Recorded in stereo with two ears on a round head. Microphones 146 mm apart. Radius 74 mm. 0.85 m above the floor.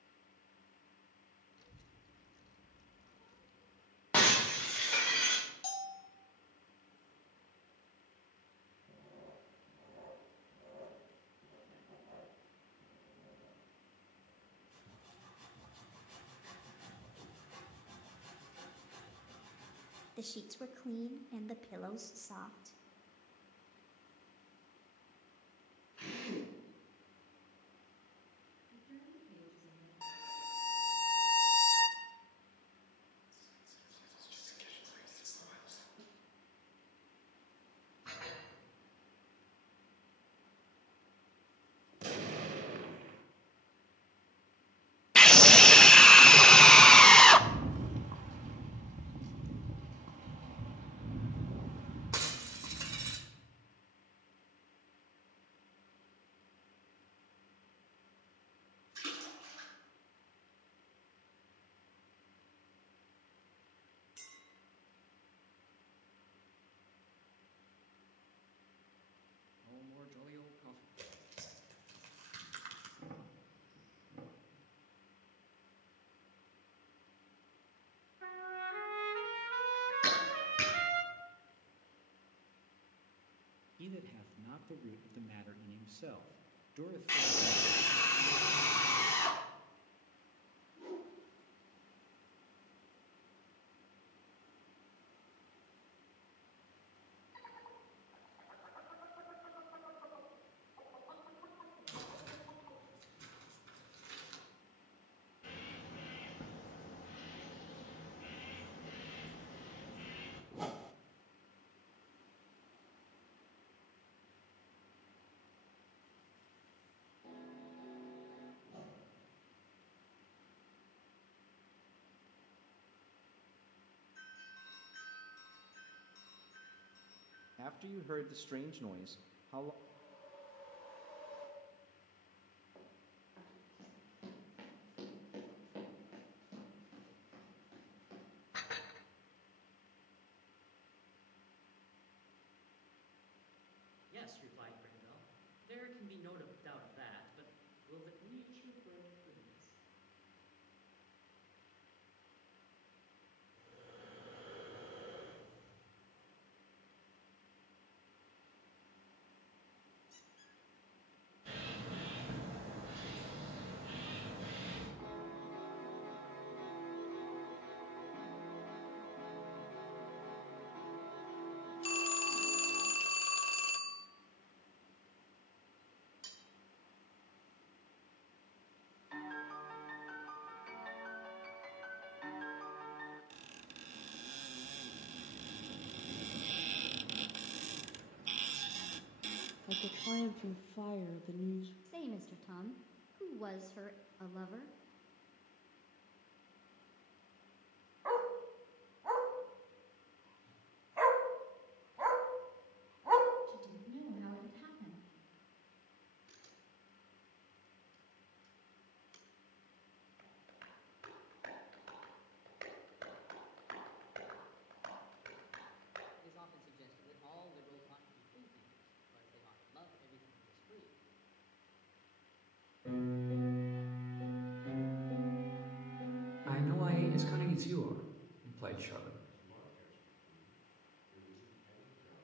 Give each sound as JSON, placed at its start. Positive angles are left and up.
{"t": 1.6, "sound": "a child speaking", "side_deg": 25, "distance_m": 0.7}
{"t": 4.1, "sound": "breaking glass", "side_deg": 10, "distance_m": 5.5}
{"t": 5.6, "sound": "a bell", "side_deg": 35, "distance_m": 2.0}
{"t": 8.9, "sound": "writing", "side_deg": -40, "distance_m": 7.0}
{"t": 14.7, "sound": "sawing", "side_deg": -5, "distance_m": 7.5}
{"t": 20.2, "sound": "a woman speaking", "side_deg": 0, "distance_m": 0.8}
{"t": 26.0, "sound": "a drill", "side_deg": 5, "distance_m": 7.0}
{"t": 28.7, "sound": "a woman speaking", "side_deg": -5, "distance_m": 9.5}
{"t": 30.0, "sound": "a violin", "side_deg": 15, "distance_m": 0.7}
{"t": 33.3, "sound": "whispering", "side_deg": 70, "distance_m": 3.5}
{"t": 36.0, "sound": "a snare drum", "side_deg": -75, "distance_m": 3.0}
{"t": 38.0, "sound": "dishes clattering", "side_deg": 0, "distance_m": 6.5}
{"t": 41.9, "sound": "an explosion", "side_deg": -45, "distance_m": 1.0}
{"t": 45.1, "sound": "a scream", "side_deg": 5, "distance_m": 0.6}
{"t": 47.3, "sound": "a rattle", "side_deg": -45, "distance_m": 1.3}
{"t": 52.1, "sound": "breaking glass", "side_deg": -20, "distance_m": 1.7}
{"t": 59.0, "sound": "a splash", "side_deg": -20, "distance_m": 9.0}
{"t": 64.2, "sound": "a clink", "side_deg": -5, "distance_m": 7.0}
{"t": 69.6, "sound": "a man speaking", "side_deg": -70, "distance_m": 1.0}
{"t": 71.0, "sound": "tearing paper", "side_deg": -45, "distance_m": 2.5}
{"t": 73.0, "sound": "a crack", "side_deg": -55, "distance_m": 1.3}
{"t": 78.2, "sound": "a trumpet", "side_deg": -65, "distance_m": 2.5}
{"t": 80.0, "sound": "a clap", "side_deg": 15, "distance_m": 9.5}
{"t": 83.8, "sound": "a man speaking", "side_deg": -55, "distance_m": 1.0}
{"t": 87.1, "sound": "a scream", "side_deg": 15, "distance_m": 1.9}
{"t": 90.8, "sound": "a whoosh", "side_deg": -15, "distance_m": 9.5}
{"t": 97.3, "sound": "laughter", "side_deg": 15, "distance_m": 8.5}
{"t": 101.9, "sound": "crumpling", "side_deg": -80, "distance_m": 3.0}
{"t": 105.4, "sound": "a bird", "side_deg": 50, "distance_m": 1.6}
{"t": 110.5, "sound": "a whoosh", "side_deg": 0, "distance_m": 0.6}
{"t": 117.2, "sound": "a piano", "side_deg": 30, "distance_m": 4.5}
{"t": 118.6, "sound": "a whoosh", "side_deg": -25, "distance_m": 8.0}
{"t": 124.2, "sound": "a doorbell", "side_deg": 20, "distance_m": 8.0}
{"t": 127.6, "sound": "a man speaking", "side_deg": -25, "distance_m": 0.6}
{"t": 129.8, "sound": "a whoosh", "side_deg": 5, "distance_m": 4.0}
{"t": 132.8, "sound": "running footsteps", "side_deg": -10, "distance_m": 5.5}
{"t": 138.5, "sound": "dishes clattering", "side_deg": 75, "distance_m": 0.8}
{"t": 144.1, "sound": "a man speaking", "side_deg": -65, "distance_m": 2.0}
{"t": 148.2, "sound": "a woman speaking", "side_deg": -45, "distance_m": 2.0}
{"t": 153.5, "sound": "breathing", "side_deg": -35, "distance_m": 6.0}
{"t": 160.1, "sound": "a squeak", "side_deg": 40, "distance_m": 3.5}
{"t": 161.4, "sound": "a bird", "side_deg": -40, "distance_m": 4.5}
{"t": 165.0, "sound": "a piano", "side_deg": -10, "distance_m": 5.0}
{"t": 171.8, "sound": "a phone ringing", "side_deg": 35, "distance_m": 0.9}
{"t": 176.2, "sound": "cutlery clinking", "side_deg": -25, "distance_m": 2.0}
{"t": 179.1, "sound": "a piano", "side_deg": -5, "distance_m": 2.5}
{"t": 183.3, "sound": "a squeak", "side_deg": -45, "distance_m": 0.7}
{"t": 189.7, "sound": "a woman speaking", "side_deg": 35, "distance_m": 0.5}
{"t": 191.8, "sound": "a woman speaking", "side_deg": 5, "distance_m": 0.8}
{"t": 198.1, "sound": "a dog barking", "side_deg": -15, "distance_m": 2.5}
{"t": 203.5, "sound": "a woman speaking", "side_deg": -70, "distance_m": 4.5}
{"t": 206.3, "sound": "a camera shutter", "side_deg": -70, "distance_m": 4.0}
{"t": 210.2, "sound": "tapping", "side_deg": -65, "distance_m": 4.5}
{"t": 216.2, "sound": "a man speaking", "side_deg": 30, "distance_m": 2.0}
{"t": 222.8, "sound": "a piano", "side_deg": 10, "distance_m": 7.5}
{"t": 226.5, "sound": "a man speaking", "side_deg": -15, "distance_m": 2.5}
{"t": 229.2, "sound": "a man speaking", "side_deg": 35, "distance_m": 4.0}